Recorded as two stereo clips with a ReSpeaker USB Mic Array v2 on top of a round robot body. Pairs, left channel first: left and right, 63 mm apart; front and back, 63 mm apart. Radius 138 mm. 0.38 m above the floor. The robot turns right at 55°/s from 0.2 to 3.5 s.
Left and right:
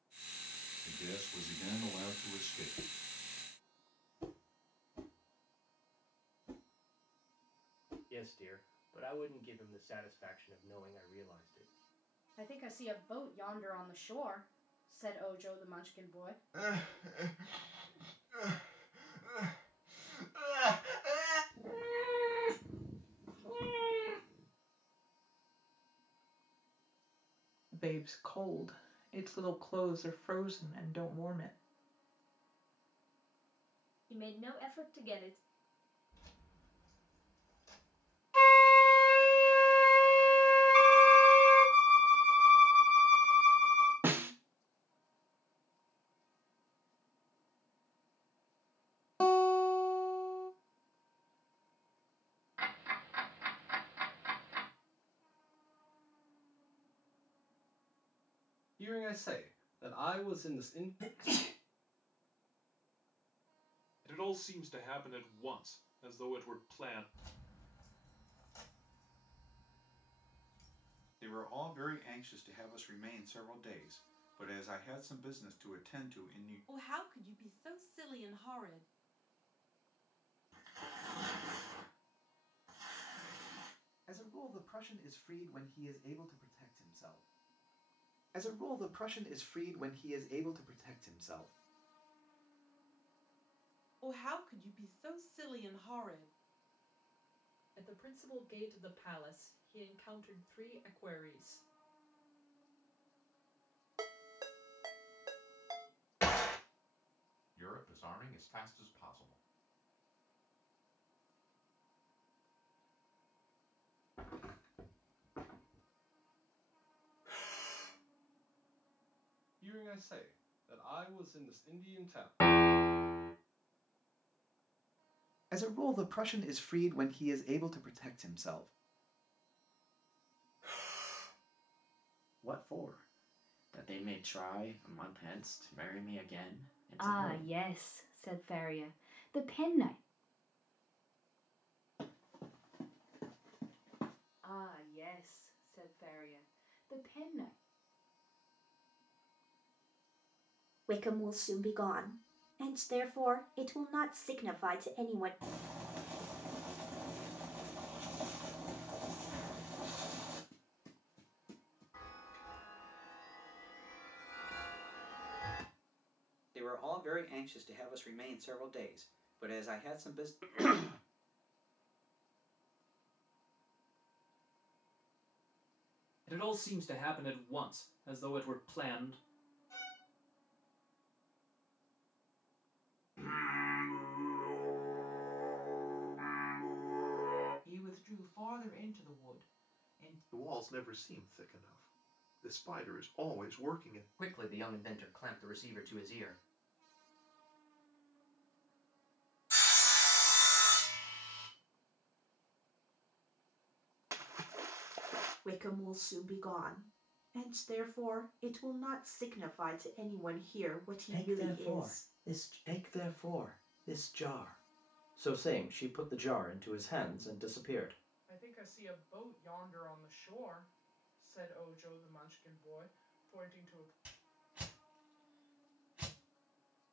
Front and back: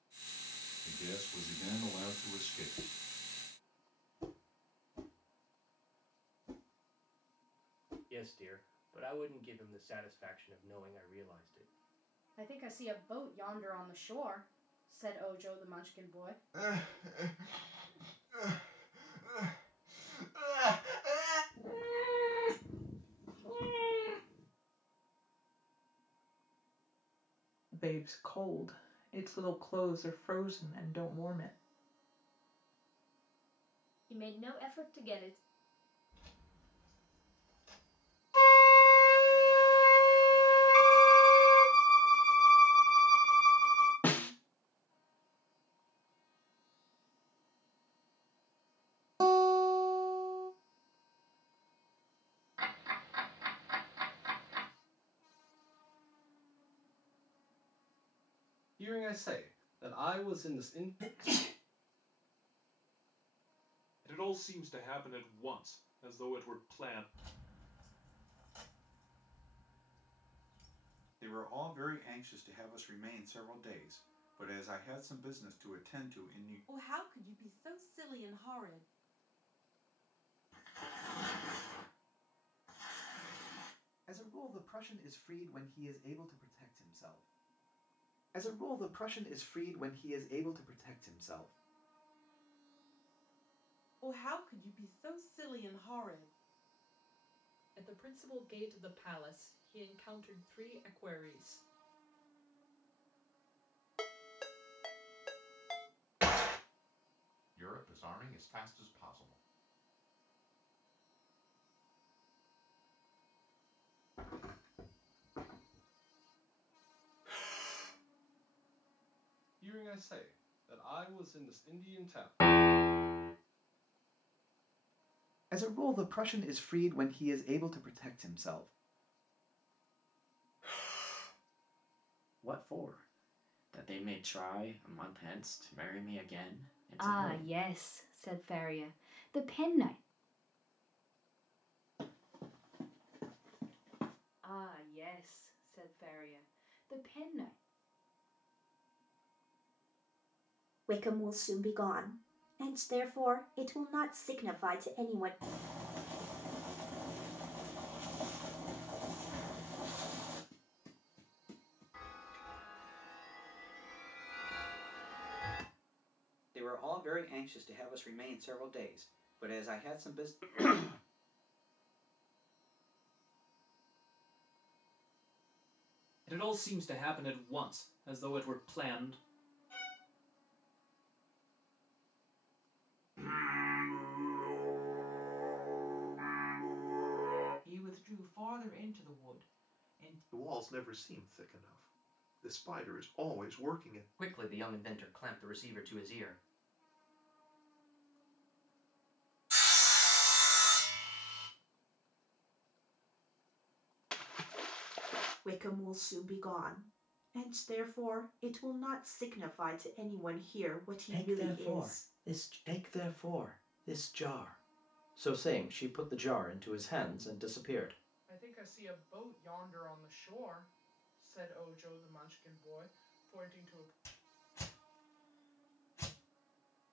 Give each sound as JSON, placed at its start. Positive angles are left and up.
{"t": 0.8, "sound": "a man speaking", "azimuth_deg": -35, "distance_m": 1.8}
{"t": 2.8, "sound": "a whoosh", "azimuth_deg": 175, "distance_m": 1.0}
{"t": 8.1, "sound": "a man speaking", "azimuth_deg": 110, "distance_m": 1.8}
{"t": 12.4, "sound": "a woman speaking", "azimuth_deg": 140, "distance_m": 1.0}
{"t": 16.5, "sound": "crying", "azimuth_deg": -155, "distance_m": 1.0}
{"t": 21.5, "sound": "a cat meowing", "azimuth_deg": -15, "distance_m": 0.6}
{"t": 27.7, "sound": "a woman speaking", "azimuth_deg": 20, "distance_m": 1.2}
{"t": 34.1, "sound": "a woman speaking", "azimuth_deg": 55, "distance_m": 1.7}
{"t": 36.1, "sound": "keys jangling", "azimuth_deg": 115, "distance_m": 1.3}
{"t": 38.3, "sound": "a flute", "azimuth_deg": 15, "distance_m": 0.5}
{"t": 40.7, "sound": "a violin", "azimuth_deg": -105, "distance_m": 1.0}
{"t": 44.0, "sound": "a snare drum", "azimuth_deg": -50, "distance_m": 0.5}
{"t": 49.2, "sound": "a guitar", "azimuth_deg": 160, "distance_m": 0.5}
{"t": 52.6, "sound": "ticking", "azimuth_deg": -145, "distance_m": 0.5}
{"t": 58.8, "sound": "a man speaking", "azimuth_deg": 115, "distance_m": 1.6}
{"t": 61.0, "sound": "a sneeze", "azimuth_deg": 130, "distance_m": 2.0}
{"t": 64.0, "sound": "a man speaking", "azimuth_deg": 15, "distance_m": 1.2}
{"t": 67.1, "sound": "keys jangling", "azimuth_deg": 125, "distance_m": 1.7}
{"t": 71.2, "sound": "a man speaking", "azimuth_deg": 160, "distance_m": 1.4}
{"t": 76.7, "sound": "a woman speaking", "azimuth_deg": -165, "distance_m": 1.3}
{"t": 80.5, "sound": "tearing paper", "azimuth_deg": -55, "distance_m": 0.5}
{"t": 84.1, "sound": "a man speaking", "azimuth_deg": 40, "distance_m": 1.3}
{"t": 88.3, "sound": "a man speaking", "azimuth_deg": -30, "distance_m": 1.0}
{"t": 94.0, "sound": "a woman speaking", "azimuth_deg": 10, "distance_m": 1.1}
{"t": 97.8, "sound": "a woman speaking", "azimuth_deg": 110, "distance_m": 1.9}
{"t": 104.0, "sound": "a ringtone", "azimuth_deg": -85, "distance_m": 0.6}
{"t": 106.2, "sound": "a gunshot", "azimuth_deg": 130, "distance_m": 1.3}
{"t": 107.6, "sound": "a man speaking", "azimuth_deg": 130, "distance_m": 1.9}
{"t": 114.2, "sound": "a thud", "azimuth_deg": 30, "distance_m": 0.5}
{"t": 117.2, "sound": "breathing", "azimuth_deg": 80, "distance_m": 1.1}
{"t": 119.6, "sound": "a man speaking", "azimuth_deg": -115, "distance_m": 1.3}
{"t": 122.4, "sound": "a piano", "azimuth_deg": 40, "distance_m": 0.7}
{"t": 125.5, "sound": "a man speaking", "azimuth_deg": -160, "distance_m": 0.8}
{"t": 130.6, "sound": "breathing", "azimuth_deg": -55, "distance_m": 0.8}
{"t": 132.4, "sound": "a man speaking", "azimuth_deg": 70, "distance_m": 1.0}
{"t": 137.0, "sound": "a woman speaking", "azimuth_deg": 105, "distance_m": 0.9}
{"t": 142.0, "sound": "running footsteps", "azimuth_deg": 155, "distance_m": 1.1}
{"t": 144.4, "sound": "a woman speaking", "azimuth_deg": 75, "distance_m": 1.6}
{"t": 150.9, "sound": "a woman speaking", "azimuth_deg": -155, "distance_m": 1.0}
{"t": 155.4, "sound": "boiling", "azimuth_deg": -140, "distance_m": 1.7}
{"t": 160.5, "sound": "footsteps", "azimuth_deg": 35, "distance_m": 0.6}
{"t": 161.9, "sound": "a chime", "azimuth_deg": 80, "distance_m": 1.4}
{"t": 166.6, "sound": "a man speaking", "azimuth_deg": -165, "distance_m": 1.3}
{"t": 170.4, "sound": "a cough", "azimuth_deg": -25, "distance_m": 0.9}
{"t": 176.3, "sound": "a man speaking", "azimuth_deg": 110, "distance_m": 1.2}
{"t": 179.7, "sound": "a violin", "azimuth_deg": 65, "distance_m": 1.3}
{"t": 183.2, "sound": "singing", "azimuth_deg": 140, "distance_m": 1.1}
{"t": 187.7, "sound": "a woman speaking", "azimuth_deg": 125, "distance_m": 2.0}
{"t": 190.3, "sound": "a man speaking", "azimuth_deg": 110, "distance_m": 1.7}
{"t": 194.2, "sound": "a man speaking", "azimuth_deg": 75, "distance_m": 1.9}
{"t": 199.5, "sound": "sawing", "azimuth_deg": 125, "distance_m": 2.0}
{"t": 204.1, "sound": "a splash", "azimuth_deg": -70, "distance_m": 0.5}
{"t": 205.4, "sound": "a woman speaking", "azimuth_deg": -120, "distance_m": 1.6}
{"t": 211.1, "sound": "a man speaking", "azimuth_deg": 100, "distance_m": 1.7}
{"t": 212.7, "sound": "a man speaking", "azimuth_deg": 75, "distance_m": 1.3}
{"t": 218.3, "sound": "a woman speaking", "azimuth_deg": 115, "distance_m": 2.0}
{"t": 224.1, "sound": "a whoosh", "azimuth_deg": -30, "distance_m": 1.3}